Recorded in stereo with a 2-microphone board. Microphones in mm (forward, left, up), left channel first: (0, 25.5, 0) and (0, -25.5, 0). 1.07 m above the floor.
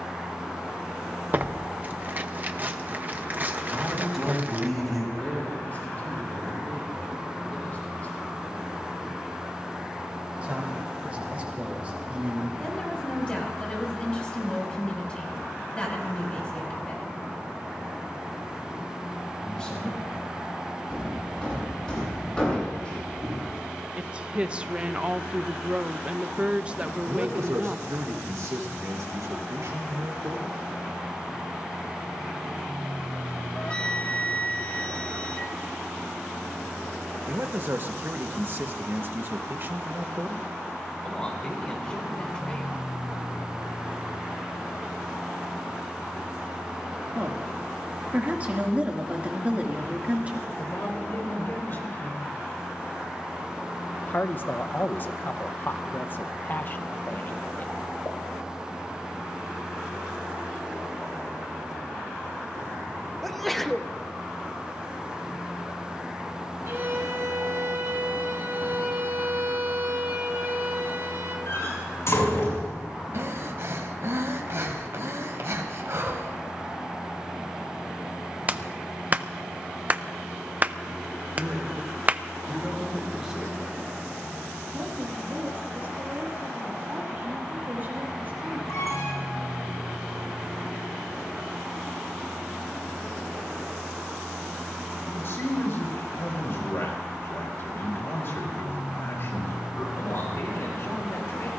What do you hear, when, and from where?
1.3 s tearing paper: 35° right (ahead or behind), 0.8 m
3.7 s a man speaking: centre (ahead or behind), 8.5 m
5.2 s a man speaking: 30° left (ahead or behind), 9.5 m
10.4 s a man speaking: 30° right (ahead or behind), 3.5 m
12.6 s a woman speaking: 20° left (ahead or behind), 6 m
19.4 s a man speaking: 15° left (ahead or behind), 8 m
20.9 s hammering: 20° left (ahead or behind), 8.5 m
24.0 s a woman speaking: 20° right (ahead or behind), 0.5 m
27.1 s a man speaking: 80° right, 3 m
33.5 s a flute: 25° left (ahead or behind), 0.9 m
37.3 s a man speaking: 40° right (ahead or behind), 1.1 m
41.0 s a man speaking: 20° left (ahead or behind), 3.5 m
47.1 s a woman speaking: 30° right (ahead or behind), 2 m
50.6 s a woman speaking: 45° left (ahead or behind), 4 m
54.0 s a man speaking: 40° left (ahead or behind), 0.8 m
58.0 s a pop: 60° left (ahead or behind), 2.5 m
63.2 s a sneeze: 5° left (ahead or behind), 0.9 m
66.7 s a violin: 55° right (ahead or behind), 3.5 m
71.5 s a door slam: 60° left (ahead or behind), 7 m
73.1 s breathing: 60° right (ahead or behind), 1.5 m
78.5 s a clap: 30° right (ahead or behind), 0.5 m
81.4 s a man speaking: 15° right (ahead or behind), 2.5 m
84.7 s a woman speaking: 35° right (ahead or behind), 7.5 m
88.7 s an alarm: 70° left (ahead or behind), 5.5 m
95.0 s a man speaking: 55° left (ahead or behind), 5 m
100.0 s a man speaking: 60° left (ahead or behind), 4.5 m